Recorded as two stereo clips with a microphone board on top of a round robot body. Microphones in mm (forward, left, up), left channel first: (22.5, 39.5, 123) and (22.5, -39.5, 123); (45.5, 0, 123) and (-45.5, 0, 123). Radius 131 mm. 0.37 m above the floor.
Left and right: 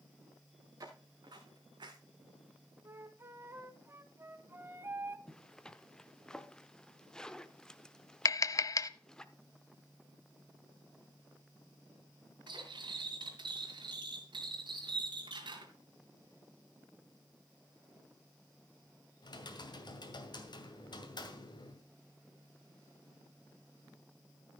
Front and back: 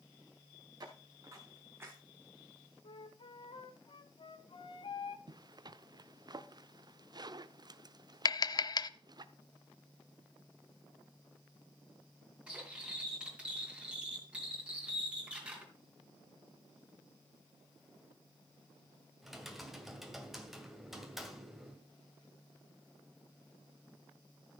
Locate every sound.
0.8 s footsteps: 135° right, 3 m; by 2.0 s 110° right, 2.5 m
2.8 s a flute: 30° right, 0.8 m
5.3 s a zipper: 165° left, 0.9 m
8.2 s tapping: 45° left, 0.6 m
12.5 s cutlery clinking: 100° right, 3.5 m
19.2 s typing on a keyboard: 95° left, 2 m